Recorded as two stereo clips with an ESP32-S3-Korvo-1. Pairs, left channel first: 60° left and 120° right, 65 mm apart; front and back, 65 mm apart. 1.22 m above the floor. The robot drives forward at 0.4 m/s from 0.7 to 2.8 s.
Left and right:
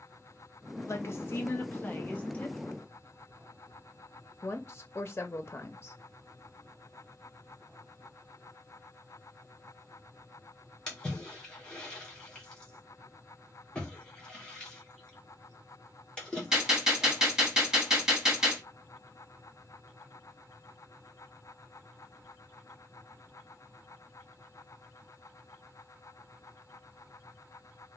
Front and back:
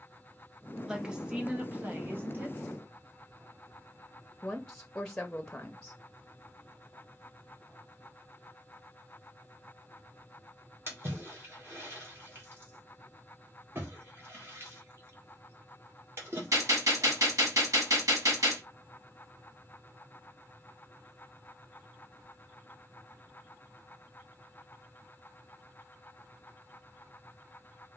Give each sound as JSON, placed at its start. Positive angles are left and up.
{"t": 0.9, "sound": "a woman speaking", "azimuth_deg": 100, "distance_m": 1.1}
{"t": 4.4, "sound": "a woman speaking", "azimuth_deg": 70, "distance_m": 0.6}
{"t": 10.9, "sound": "a splash", "azimuth_deg": 135, "distance_m": 1.9}
{"t": 16.5, "sound": "a gunshot", "azimuth_deg": 165, "distance_m": 2.0}